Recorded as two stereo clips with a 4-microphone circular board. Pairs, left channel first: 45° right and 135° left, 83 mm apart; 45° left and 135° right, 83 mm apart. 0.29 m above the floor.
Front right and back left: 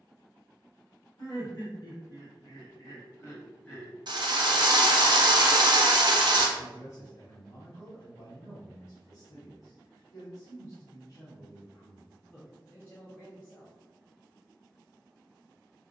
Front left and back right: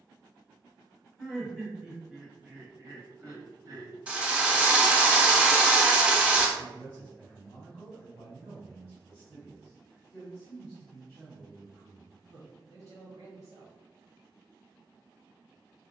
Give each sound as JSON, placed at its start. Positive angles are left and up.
{"t": 1.2, "sound": "laughter", "azimuth_deg": -45, "distance_m": 1.9}
{"t": 4.1, "sound": "a drill", "azimuth_deg": 150, "distance_m": 0.7}
{"t": 6.6, "sound": "a man speaking", "azimuth_deg": -25, "distance_m": 1.3}
{"t": 12.3, "sound": "a man speaking", "azimuth_deg": -110, "distance_m": 1.2}